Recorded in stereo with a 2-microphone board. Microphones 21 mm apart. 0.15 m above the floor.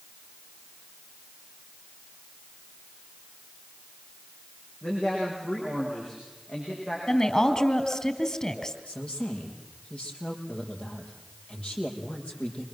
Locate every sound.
4.8 s a man speaking: 30° left (ahead or behind), 9 m; by 7.0 s 25° left (ahead or behind), 9.5 m
7.1 s a woman speaking: 35° left (ahead or behind), 3.5 m
8.8 s a woman speaking: 60° left (ahead or behind), 6 m